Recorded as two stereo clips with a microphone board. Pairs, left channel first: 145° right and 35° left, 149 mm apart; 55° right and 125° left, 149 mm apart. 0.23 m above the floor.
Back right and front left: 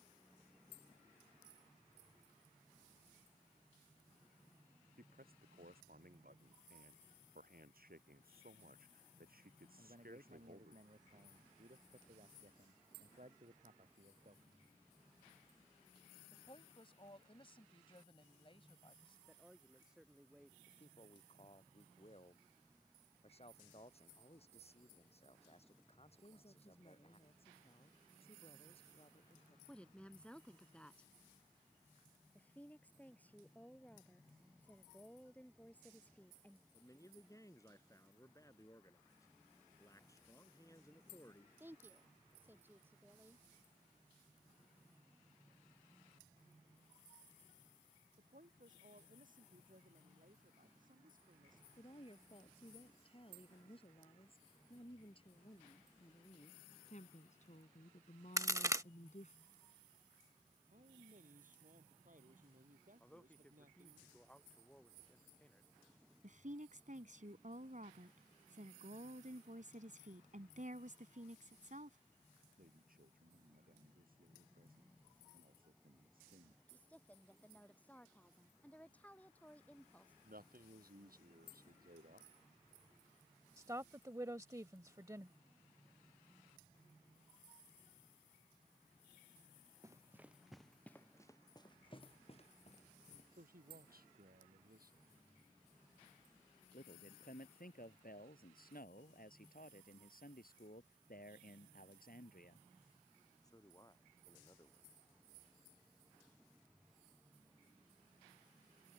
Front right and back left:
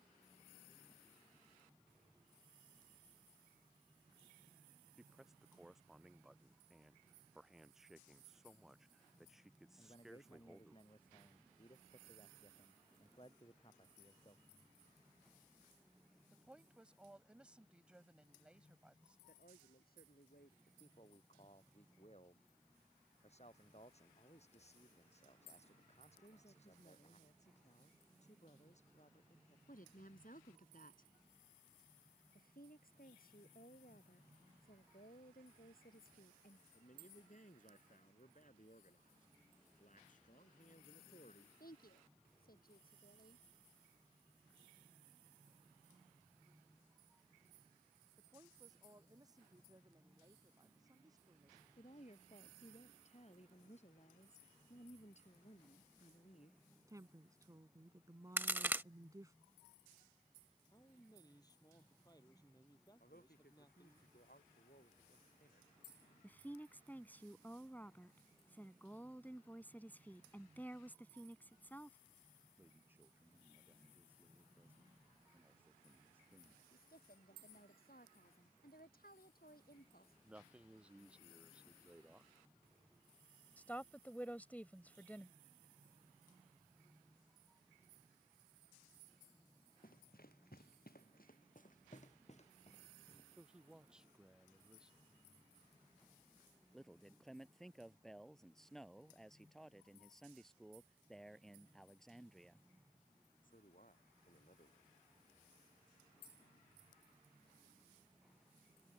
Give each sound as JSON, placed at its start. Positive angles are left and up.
{"t": 5.0, "sound": "a man speaking", "azimuth_deg": 35}
{"t": 9.8, "sound": "a man speaking", "azimuth_deg": 0}
{"t": 16.3, "sound": "a woman speaking", "azimuth_deg": -155}
{"t": 19.3, "sound": "a man speaking", "azimuth_deg": -50}
{"t": 20.7, "sound": "a man speaking", "azimuth_deg": -100}
{"t": 26.2, "sound": "a woman speaking", "azimuth_deg": -95}
{"t": 29.7, "sound": "a woman speaking", "azimuth_deg": -65}
{"t": 32.4, "sound": "a woman speaking", "azimuth_deg": -65}
{"t": 36.7, "sound": "a man speaking", "azimuth_deg": -80}
{"t": 41.6, "sound": "a woman speaking", "azimuth_deg": -40}
{"t": 48.2, "sound": "a woman speaking", "azimuth_deg": 60}
{"t": 51.8, "sound": "a woman speaking", "azimuth_deg": -95}
{"t": 56.9, "sound": "a woman speaking", "azimuth_deg": -170}
{"t": 58.4, "sound": "a crack", "azimuth_deg": 65}
{"t": 60.7, "sound": "a man speaking", "azimuth_deg": 10}
{"t": 63.0, "sound": "a man speaking", "azimuth_deg": -65}
{"t": 66.2, "sound": "a woman speaking", "azimuth_deg": 20}
{"t": 72.6, "sound": "a man speaking", "azimuth_deg": 50}
{"t": 76.7, "sound": "a woman speaking", "azimuth_deg": -65}
{"t": 80.2, "sound": "a man speaking", "azimuth_deg": 40}
{"t": 83.6, "sound": "a woman speaking", "azimuth_deg": 5}
{"t": 89.8, "sound": "running footsteps", "azimuth_deg": -35}
{"t": 93.3, "sound": "a man speaking", "azimuth_deg": 40}
{"t": 96.7, "sound": "a man speaking", "azimuth_deg": -140}
{"t": 103.4, "sound": "a man speaking", "azimuth_deg": -80}